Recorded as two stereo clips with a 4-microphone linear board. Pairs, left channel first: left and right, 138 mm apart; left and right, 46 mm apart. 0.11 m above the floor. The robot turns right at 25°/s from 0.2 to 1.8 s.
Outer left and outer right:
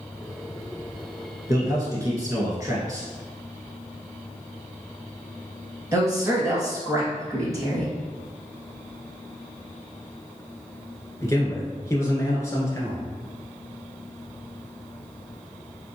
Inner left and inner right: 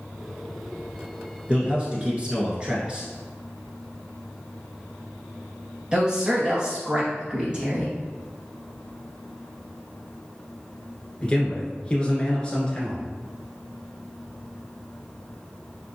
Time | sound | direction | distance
1.5 | a man speaking | 25° right (ahead or behind) | 1.1 m
5.9 | a woman speaking | 20° right (ahead or behind) | 1.5 m
11.2 | a man speaking | 20° left (ahead or behind) | 1.2 m